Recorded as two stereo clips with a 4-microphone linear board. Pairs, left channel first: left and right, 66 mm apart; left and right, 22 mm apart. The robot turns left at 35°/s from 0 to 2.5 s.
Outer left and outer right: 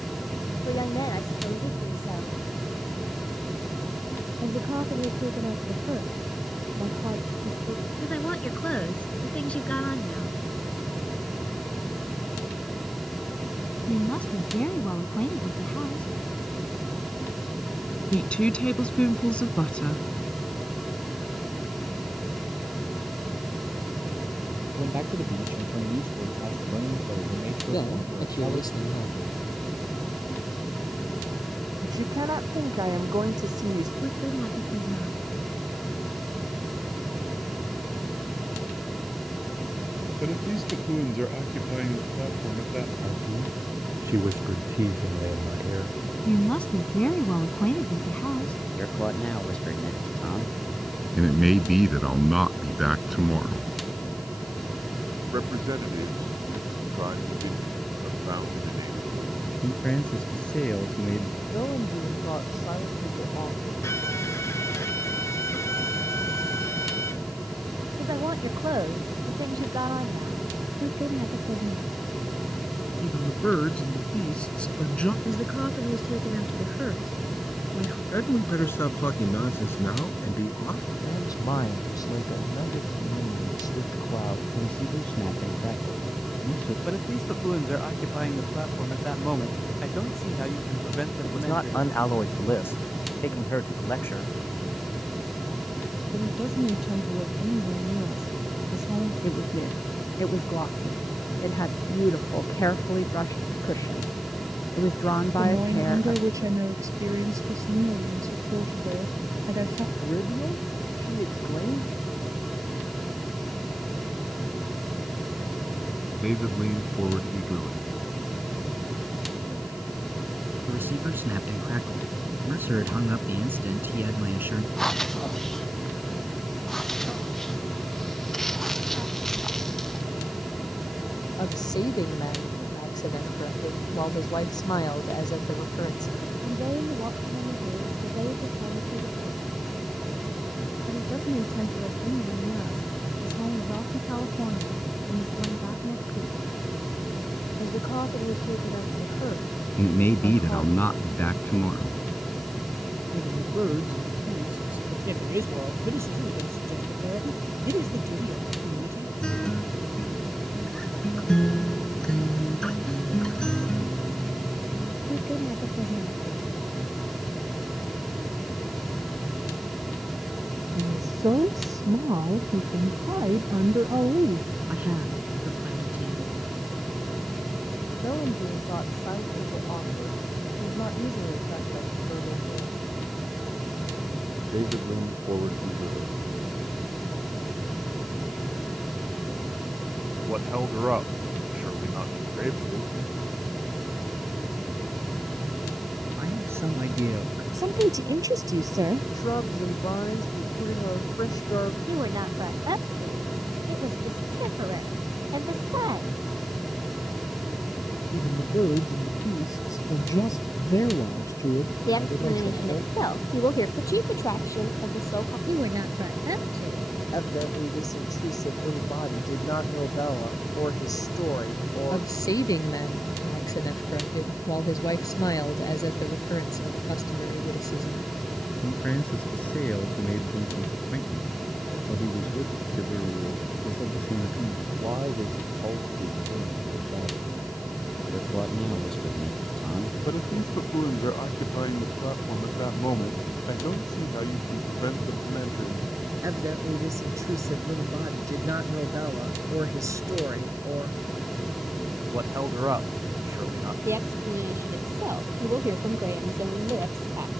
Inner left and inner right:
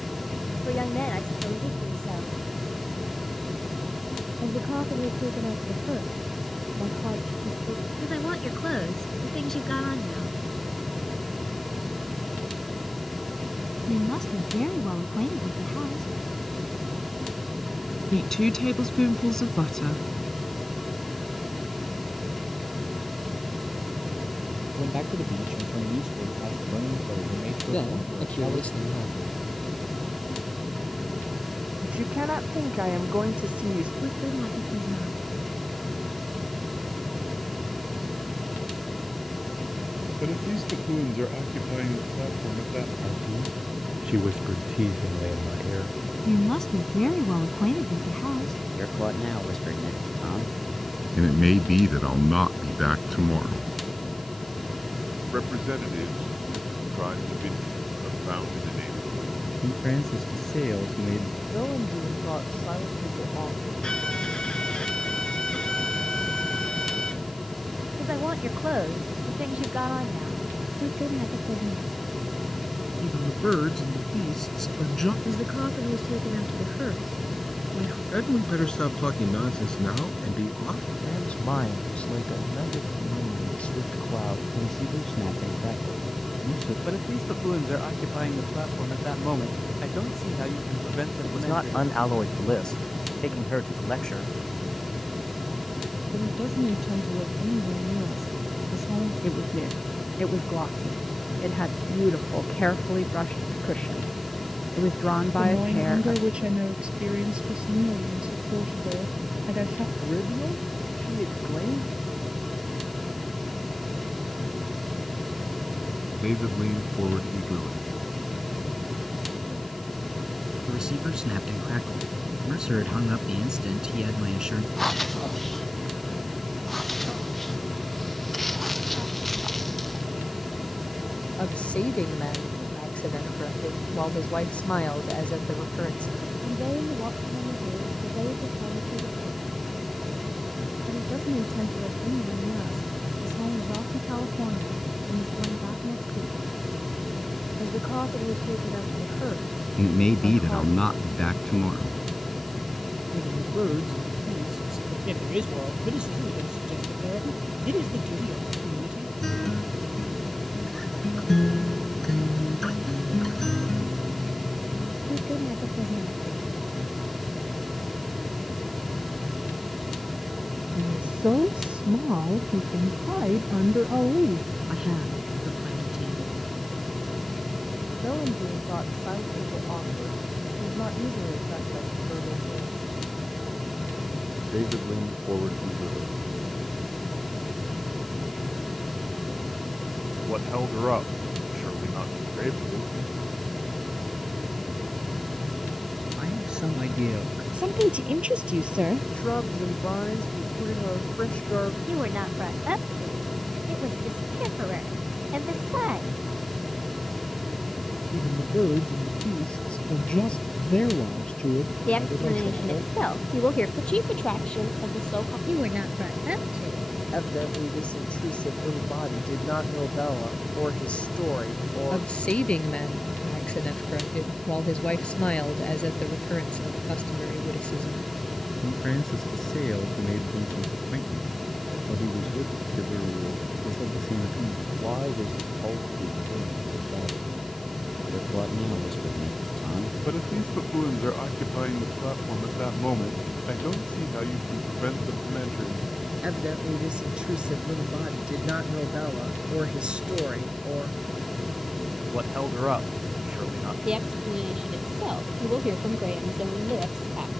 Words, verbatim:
For a young man, I suppose it seems so. And because it has taken us the first, my heart is full. Because I want your clothes, the things you've got on now. You must be very well acquainted with the house. Heat two tablespoonfuls of butter. Went back to the beach and turned eastward past the burning clothes and made for a point where Kelly and happy. If you cannot think I am going to see you... What's so happy says not. But if these cocoons are occupying the platform at that... Effie, she whispered teasingly in my ear. You must be very well acquainted with the house. You're caught now, whispered Ned to Tom. And it may be that I'll not be back tomorrow. Representatives of different tribes of Indians are found in the neighborhood. King Francis de Sales made... Bill and Dean brought silent people off with them. Because I want your clothes, the things you've got on now. What good habit says not. Even the birds and the beasts are jumping. Because the coffin was taken up to the hearse. My... Hadn't we better stop talking nonsense now and be off? Graham's mind was like a nugget of moon in a swift cloud. Transceivers snapped and crackled. You should... But if these buffoons are occupying the platform at that moment, I don't see how you can prevent them from entering. It was not unalloyed bliss, taking her to the lecture. But he doesn't intend to live anywhere near us. His home... It was new. It was glossy. It had beautiful, carefully brushed cushions. It was drawn by a chair. The gnawing hunger which I now experienced took millions to forego. Had I found... Caribbean? She exclaimed. David leaned forward eagerly. The receiver snapped and crackled. Mercer had hung up the instant he had my assurance. Of saving men, Maximin corrected, while his wife smiled as at the recurrence of a... And they watched on the hill till they had retired to the forest. But he doesn't intend to live anywhere near us. His home is off in California, and he's going back next week. And because it has taken us the first... And it may be that I'll not be back tomorrow. Even the birds and the beasts... In today's world, it is really the gender therapy. It is the duty of the community. What good habit says not. He is so small he can hide under a leaf. I have, replied Etienne. Bill and Dean thought silent people awkward. He was not easily impressed by these verbal jokes. David leaned forward eagerly. What held her up? Surely not the grave dig. I have some idea. Something to interest you, sir. Shrubs and vines, she's putting on fresh garb. You were not brought up to. It was just temporary. And besides... Even the birds and the beasts adjust their lives to it. The explanation itself, you will hear the chief attraction of the so-called... You were not brought up to. Evidently, this intrusive little body did not know Bella or his story or... Of saving men, Maxineff corrected, while his wife smiled as at the recurrence of a customary witticism. King Francis de Sales made Vincent's acquaintance while he was with de Verulle was of the same opinion. Why was Polsky killing so suddenly? You're caught now, whispered Ned to Tom. But if these buffoons are occupying the platform at that moment, I don't see how you can prevent them from entering. Evidently, this intrusive little body did not know Bella or his story or... What held her up? Surely not. The explanation itself, you will hear from Graham's own lips after.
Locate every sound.
0.7 s a woman speaking: 80° left; by 2.4 s 20° left
4.4 s a woman speaking: 40° right (ahead or behind)
8.0 s a woman speaking: 20° left (ahead or behind)
13.9 s a woman speaking: 20° left (ahead or behind)
18.1 s a woman speaking: 20° left (ahead or behind)
24.8 s a man speaking: 35° right (ahead or behind)
27.7 s a man speaking: 75° left (ahead or behind)
31.8 s a woman speaking: 70° right (ahead or behind)
34.0 s a woman speaking: 20° left (ahead or behind)
40.2 s a man speaking: centre (ahead or behind)
43.0 s a man speaking: 40° right (ahead or behind)
46.2 s a woman speaking: 20° left (ahead or behind)
48.8 s a man speaking: 15° left (ahead or behind)
51.2 s a man speaking: centre (ahead or behind)
55.3 s a man speaking: 60° right (ahead or behind)
59.6 s a man speaking: 15° left (ahead or behind)
61.4 s a woman speaking: 55° left (ahead or behind)
63.8 s a violin: 45° left (ahead or behind)
68.0 s a woman speaking: 80° right
70.8 s a woman speaking: 50° right (ahead or behind)
73.0 s a man speaking: 15° left (ahead or behind)
75.2 s a woman speaking: 5° right (ahead or behind)
78.1 s a man speaking: 35° left (ahead or behind)
81.0 s a man speaking: 65° left (ahead or behind)
84.5 s a man speaking: 20° left (ahead or behind)
86.8 s a man speaking: 5° left (ahead or behind)
91.2 s a man speaking: 35° left (ahead or behind)
96.1 s a woman speaking: 5° right (ahead or behind)
99.2 s a woman speaking: 50° left (ahead or behind)
105.4 s a woman speaking: 55° right (ahead or behind)
110.0 s a man speaking: 45° left (ahead or behind)
116.2 s a man speaking: centre (ahead or behind)
120.7 s a man speaking: 35° right (ahead or behind)
124.8 s breathing: 5° left (ahead or behind)
131.4 s a woman speaking: 70° left (ahead or behind)
136.4 s a woman speaking: 40° right (ahead or behind)
140.9 s a woman speaking: 15° left (ahead or behind)
147.6 s a woman speaking: 85° left
149.8 s a man speaking: 30° left (ahead or behind)
153.1 s a man speaking: 20° right (ahead or behind)
155.1 s a man speaking: 45° right (ahead or behind)
159.2 s a guitar: 15° left (ahead or behind)
165.1 s a woman speaking: 5° left (ahead or behind)
170.8 s a woman speaking: 60° right (ahead or behind)
174.7 s a woman speaking: 25° right (ahead or behind)
177.9 s a woman speaking: 50° left (ahead or behind)
184.5 s a man speaking: 80° right
190.3 s a man speaking: 15° right (ahead or behind)
196.2 s a man speaking: 40° right (ahead or behind)
197.5 s a woman speaking: 60° right (ahead or behind)
199.1 s a woman speaking: 65° left (ahead or behind)
201.9 s a woman speaking: 75° right (ahead or behind)
208.1 s a man speaking: 55° left (ahead or behind)
211.9 s a woman speaking: 70° left (ahead or behind)
213.8 s a woman speaking: 50° left (ahead or behind)
215.5 s a woman speaking: 60° right (ahead or behind)
217.1 s a woman speaking: 65° left (ahead or behind)
221.9 s a woman speaking: 65° left (ahead or behind)
228.6 s a man speaking: 25° left (ahead or behind)
234.8 s a man speaking: 60° right (ahead or behind)
238.1 s a man speaking: 10° left (ahead or behind)
240.1 s a man speaking: 75° left (ahead or behind)
246.2 s a woman speaking: 50° right (ahead or behind)
252.1 s a man speaking: 45° right (ahead or behind)
253.8 s a woman speaking: 40° right (ahead or behind)